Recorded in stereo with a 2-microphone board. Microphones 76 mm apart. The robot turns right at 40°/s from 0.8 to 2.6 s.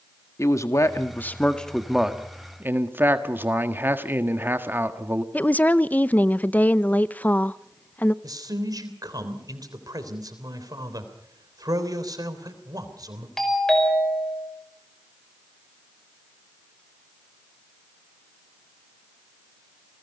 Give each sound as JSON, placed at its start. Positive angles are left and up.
{"t": 0.4, "sound": "a man speaking", "azimuth_deg": 135, "distance_m": 1.6}
{"t": 5.3, "sound": "a woman speaking", "side_deg": 20, "distance_m": 0.6}
{"t": 8.2, "sound": "a man speaking", "side_deg": -55, "distance_m": 3.0}
{"t": 13.4, "sound": "a doorbell", "side_deg": 5, "distance_m": 4.5}